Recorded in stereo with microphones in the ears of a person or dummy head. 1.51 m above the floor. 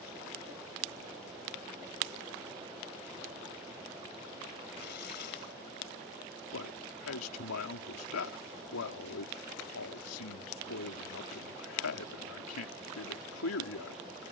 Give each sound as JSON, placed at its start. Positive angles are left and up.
{"t": 4.8, "sound": "tearing paper", "side_deg": 50}
{"t": 6.5, "sound": "a man speaking", "side_deg": 85}